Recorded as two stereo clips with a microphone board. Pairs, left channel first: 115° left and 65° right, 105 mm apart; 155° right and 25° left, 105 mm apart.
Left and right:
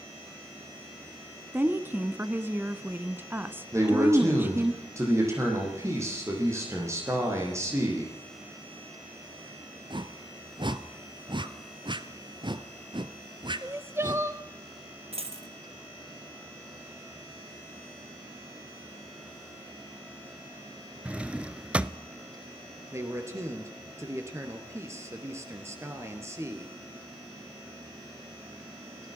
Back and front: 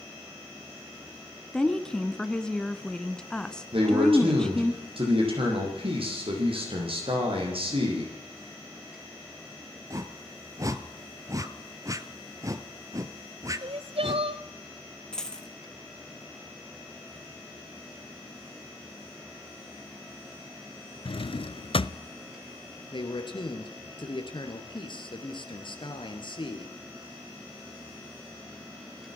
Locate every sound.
1.5 s a woman speaking: 85° right, 1.2 m
3.7 s a man speaking: 5° right, 7.5 m
9.9 s a whoosh: 30° right, 1.1 m
13.6 s crying: straight ahead, 0.9 m
15.1 s a dropped coin: 75° right, 1.5 m
21.1 s a drawer: 145° right, 0.6 m
22.9 s a man speaking: 125° right, 3.5 m